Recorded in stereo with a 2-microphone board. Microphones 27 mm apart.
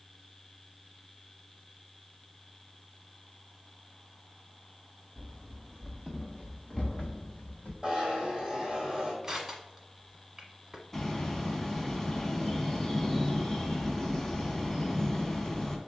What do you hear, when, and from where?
5.2 s running footsteps: 35° right (ahead or behind), 0.9 m; by 7.7 s 55° left (ahead or behind), 1.4 m
7.8 s a zipper: 25° right (ahead or behind), 1.3 m
9.2 s crushing: 20° right (ahead or behind), 0.9 m
10.9 s a bird: 15° left (ahead or behind), 0.8 m